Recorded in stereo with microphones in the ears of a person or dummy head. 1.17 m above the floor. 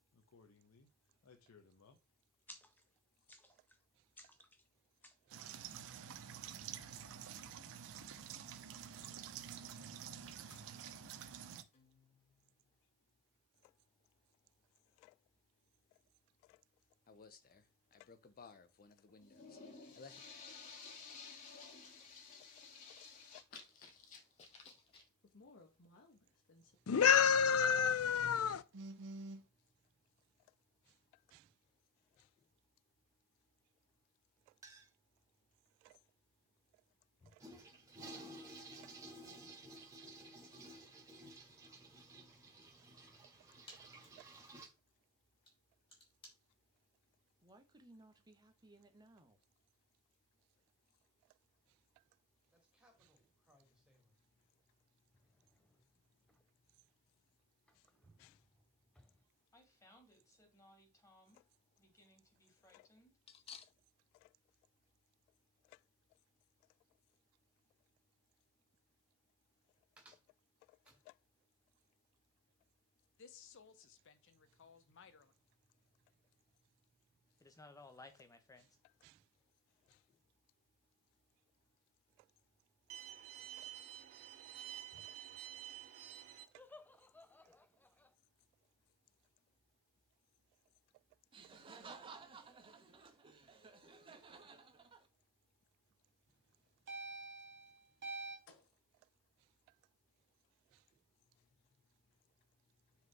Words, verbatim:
Accordingly, I cheered him up. I was there. I broke a bar of one of the windows. I let it... With more of mildness than... No! Mm-hmm. Why could he not be happy in it now? That's capital, cried the sailor. I found it, said naughty Tom, beginning to be frightened. This soul suspension recalls Miterlin. It is not at all likely, my friends.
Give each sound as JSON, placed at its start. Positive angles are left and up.
{"t": 0.1, "sound": "a man speaking", "side_deg": 80, "distance_m": 1.2}
{"t": 2.5, "sound": "a splash", "side_deg": 5, "distance_m": 1.1}
{"t": 5.3, "sound": "dripping", "side_deg": -70, "distance_m": 1.1}
{"t": 11.7, "sound": "a guitar", "side_deg": 35, "distance_m": 1.8}
{"t": 17.1, "sound": "a man speaking", "side_deg": 40, "distance_m": 1.1}
{"t": 19.2, "sound": "a toilet flushing", "side_deg": 40, "distance_m": 2.5}
{"t": 23.5, "sound": "running footsteps", "side_deg": 55, "distance_m": 2.0}
{"t": 25.2, "sound": "a woman speaking", "side_deg": 60, "distance_m": 1.7}
{"t": 26.9, "sound": "a scream", "side_deg": 65, "distance_m": 0.6}
{"t": 28.7, "sound": "a phone buzzing", "side_deg": -60, "distance_m": 1.1}
{"t": 34.6, "sound": "a clink", "side_deg": -20, "distance_m": 1.4}
{"t": 37.4, "sound": "a toilet flushing", "side_deg": -15, "distance_m": 1.7}
{"t": 43.7, "sound": "a crack", "side_deg": 25, "distance_m": 3.0}
{"t": 47.4, "sound": "a woman speaking", "side_deg": -25, "distance_m": 1.2}
{"t": 52.5, "sound": "a man speaking", "side_deg": -5, "distance_m": 3.0}
{"t": 55.1, "sound": "a drawer", "side_deg": 10, "distance_m": 1.4}
{"t": 59.5, "sound": "a woman speaking", "side_deg": 15, "distance_m": 3.0}
{"t": 63.3, "sound": "cutlery clinking", "side_deg": 35, "distance_m": 0.8}
{"t": 70.0, "sound": "a cupboard door", "side_deg": -5, "distance_m": 2.0}
{"t": 73.2, "sound": "a woman speaking", "side_deg": 60, "distance_m": 1.2}
{"t": 77.4, "sound": "a man speaking", "side_deg": 15, "distance_m": 1.3}
{"t": 82.9, "sound": "a violin", "side_deg": -40, "distance_m": 0.9}
{"t": 86.6, "sound": "laughter", "side_deg": 5, "distance_m": 0.7}
{"t": 91.3, "sound": "laughter", "side_deg": -30, "distance_m": 1.3}
{"t": 96.3, "sound": "a bell", "side_deg": -55, "distance_m": 3.0}
{"t": 98.5, "sound": "a thud", "side_deg": 60, "distance_m": 1.7}